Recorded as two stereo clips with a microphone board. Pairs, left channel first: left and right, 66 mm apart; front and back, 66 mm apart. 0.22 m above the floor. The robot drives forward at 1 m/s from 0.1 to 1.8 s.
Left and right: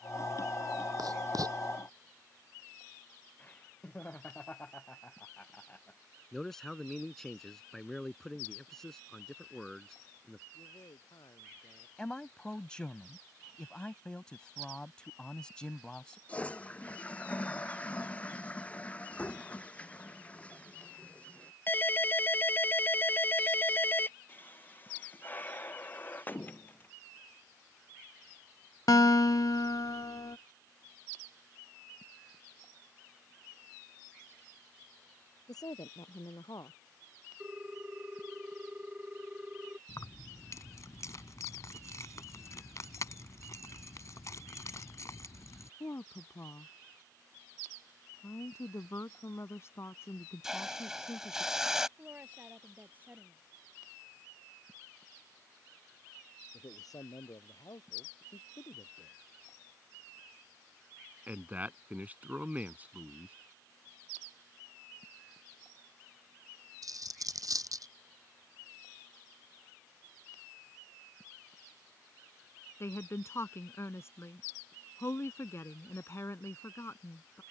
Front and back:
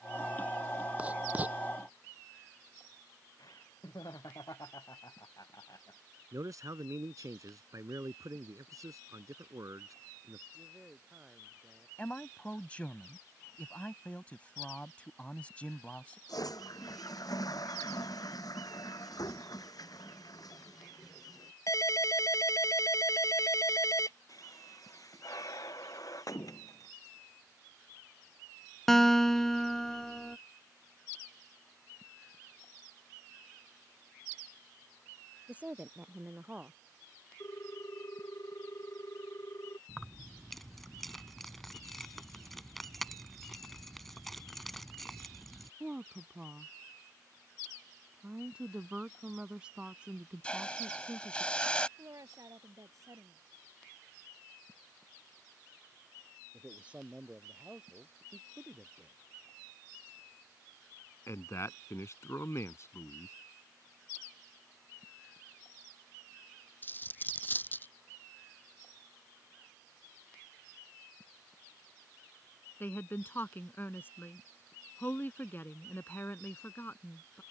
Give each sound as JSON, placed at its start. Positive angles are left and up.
{"t": 1.0, "sound": "writing", "azimuth_deg": -110}
{"t": 3.4, "sound": "laughter", "azimuth_deg": 25}
{"t": 6.3, "sound": "a man speaking", "azimuth_deg": 170}
{"t": 10.5, "sound": "a man speaking", "azimuth_deg": 105}
{"t": 12.0, "sound": "a man speaking", "azimuth_deg": 35}
{"t": 16.3, "sound": "a toilet flushing", "azimuth_deg": 20}
{"t": 21.7, "sound": "a ringtone", "azimuth_deg": 30}
{"t": 24.3, "sound": "a pop", "azimuth_deg": 30}
{"t": 28.9, "sound": "a guitar", "azimuth_deg": 85}
{"t": 35.5, "sound": "a woman speaking", "azimuth_deg": 110}
{"t": 37.4, "sound": "a ringtone", "azimuth_deg": -25}
{"t": 39.9, "sound": "keys jangling", "azimuth_deg": 85}
{"t": 45.8, "sound": "a woman speaking", "azimuth_deg": 110}
{"t": 50.4, "sound": "a hiss", "azimuth_deg": -25}
{"t": 52.0, "sound": "a woman speaking", "azimuth_deg": -155}
{"t": 56.5, "sound": "a man speaking", "azimuth_deg": 110}
{"t": 61.3, "sound": "a man speaking", "azimuth_deg": -30}
{"t": 66.8, "sound": "a dropped coin", "azimuth_deg": -60}
{"t": 72.8, "sound": "a woman speaking", "azimuth_deg": 50}